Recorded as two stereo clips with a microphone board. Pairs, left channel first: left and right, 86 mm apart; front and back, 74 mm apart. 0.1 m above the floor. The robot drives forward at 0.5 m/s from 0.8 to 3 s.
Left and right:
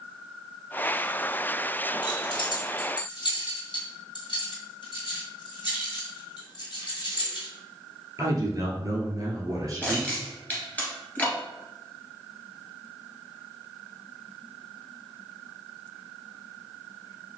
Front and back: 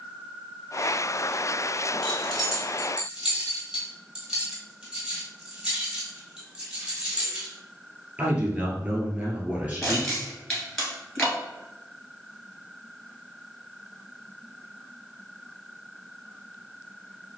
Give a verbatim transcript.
I do not know now what I should do.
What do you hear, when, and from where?
2.0 s keys jangling: 80° left, 1.6 m; by 7.5 s 100° left, 1.6 m
8.2 s a man speaking: 125° right, 1.5 m
9.8 s crushing: 65° left, 1.5 m